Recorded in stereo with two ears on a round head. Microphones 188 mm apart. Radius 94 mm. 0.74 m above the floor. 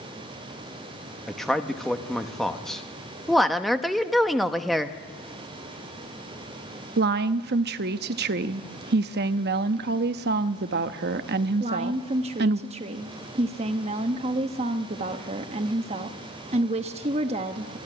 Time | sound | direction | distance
1.3 | a man speaking | centre (ahead or behind) | 1.0 m
3.3 | a woman speaking | centre (ahead or behind) | 0.8 m
7.0 | a woman speaking | 50° right (ahead or behind) | 0.9 m
11.6 | a woman speaking | 30° right (ahead or behind) | 1.0 m